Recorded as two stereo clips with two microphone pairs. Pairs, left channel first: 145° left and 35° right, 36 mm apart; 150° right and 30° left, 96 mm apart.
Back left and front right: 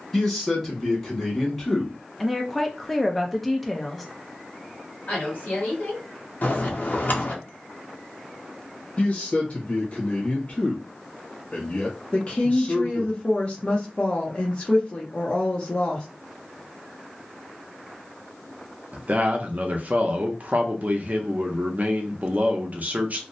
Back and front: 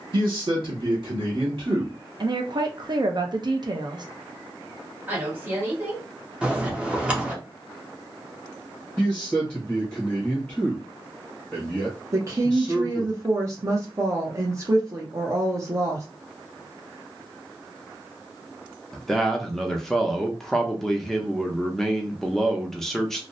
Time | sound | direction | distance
0.1 | a man speaking | 60° left | 1.7 m
2.2 | a woman speaking | 55° left | 0.6 m
5.1 | a woman speaking | 100° left | 1.3 m
6.4 | a bell | 110° left | 0.7 m
9.0 | a man speaking | 140° left | 0.9 m
12.1 | a woman speaking | 80° left | 0.6 m
18.9 | a man speaking | 65° right | 0.6 m